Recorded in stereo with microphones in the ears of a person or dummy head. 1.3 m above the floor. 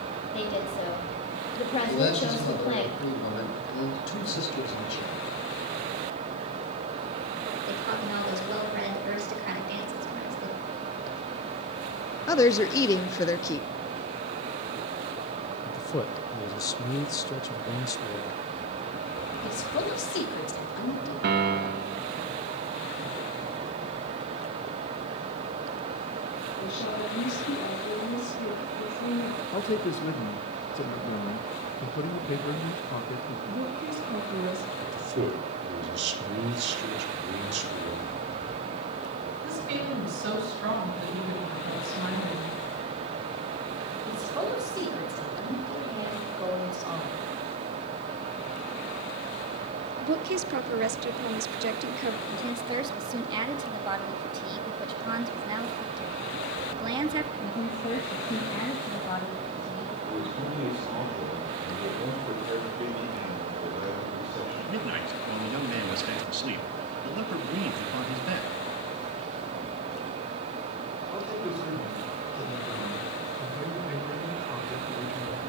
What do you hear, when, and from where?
0.3 s a woman speaking: 35° left (ahead or behind), 3 m
1.9 s a man speaking: 70° left (ahead or behind), 7.5 m
7.7 s a woman speaking: 65° right (ahead or behind), 5.5 m
12.3 s a woman speaking: 15° left (ahead or behind), 0.6 m
15.7 s a man speaking: 20° left (ahead or behind), 0.5 m
19.4 s a woman speaking: 70° left (ahead or behind), 2.5 m
21.2 s a piano: 50° right (ahead or behind), 1.0 m
26.6 s a woman speaking: 60° left (ahead or behind), 3.5 m
29.5 s a man speaking: 40° left (ahead or behind), 1.1 m
33.5 s a woman speaking: 45° right (ahead or behind), 1.5 m
34.8 s a man speaking: 65° right (ahead or behind), 3.5 m
39.4 s a woman speaking: 65° right (ahead or behind), 7.5 m
44.0 s a woman speaking: 20° right (ahead or behind), 5.5 m
50.0 s a woman speaking: 55° right (ahead or behind), 0.9 m
52.3 s a woman speaking: 30° right (ahead or behind), 1.7 m
57.4 s a woman speaking: 25° left (ahead or behind), 2 m
60.1 s a man speaking: 35° right (ahead or behind), 5 m
64.5 s a man speaking: 80° right, 2.5 m
71.1 s a man speaking: 5° right (ahead or behind), 5 m